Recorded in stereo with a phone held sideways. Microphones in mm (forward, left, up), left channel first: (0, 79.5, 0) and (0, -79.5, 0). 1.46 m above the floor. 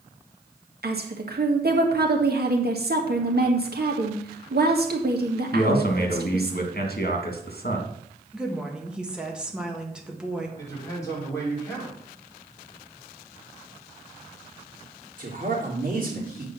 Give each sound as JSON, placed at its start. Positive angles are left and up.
{"t": 0.8, "sound": "a woman speaking", "side_deg": -70, "distance_m": 1.7}
{"t": 5.5, "sound": "a man speaking", "side_deg": 65, "distance_m": 2.0}
{"t": 8.3, "sound": "a woman speaking", "side_deg": -5, "distance_m": 1.6}
{"t": 10.6, "sound": "a woman speaking", "side_deg": 20, "distance_m": 5.0}
{"t": 15.2, "sound": "a man speaking", "side_deg": -55, "distance_m": 3.0}